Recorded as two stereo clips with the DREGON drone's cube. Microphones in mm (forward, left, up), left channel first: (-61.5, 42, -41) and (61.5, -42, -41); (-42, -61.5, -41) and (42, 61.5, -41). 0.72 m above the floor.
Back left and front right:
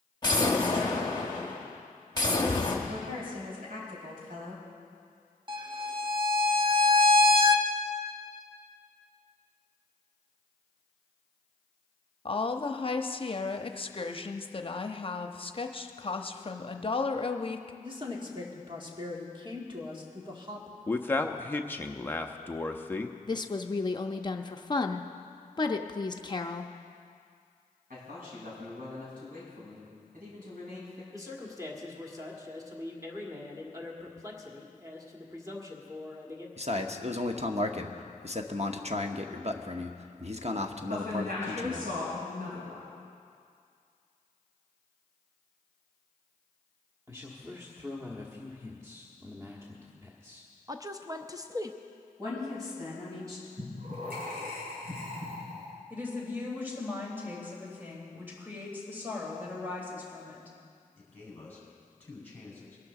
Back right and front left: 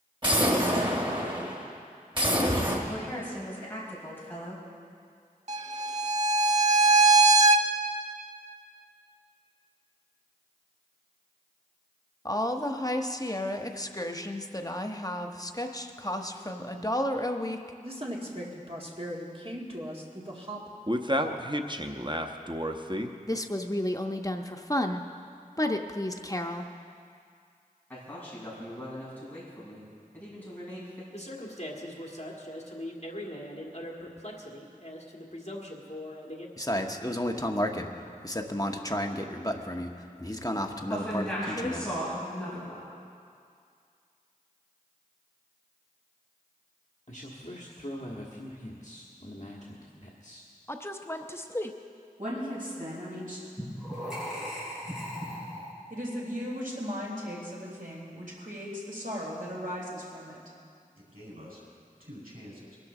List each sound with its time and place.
0.2 s an explosion: 95° left, 1.5 m
2.9 s a woman speaking: 50° right, 4.5 m
5.5 s a violin: 20° left, 0.8 m
12.2 s a woman speaking: straight behind, 0.8 m
17.8 s a woman speaking: 15° left, 1.9 m
20.9 s a man speaking: 80° left, 0.7 m
23.3 s a woman speaking: 175° right, 0.6 m
27.9 s a man speaking: 45° right, 7 m
31.1 s a man speaking: 95° right, 1.9 m
36.6 s a man speaking: 65° right, 0.9 m
40.9 s a woman speaking: 40° right, 4 m
47.1 s a man speaking: 100° right, 1.4 m
50.7 s a woman speaking: 70° right, 0.6 m
52.2 s a woman speaking: 30° left, 5 m
53.6 s breathing: 30° right, 6 m
55.9 s a woman speaking: 40° left, 3.5 m
61.0 s a man speaking: 70° left, 5 m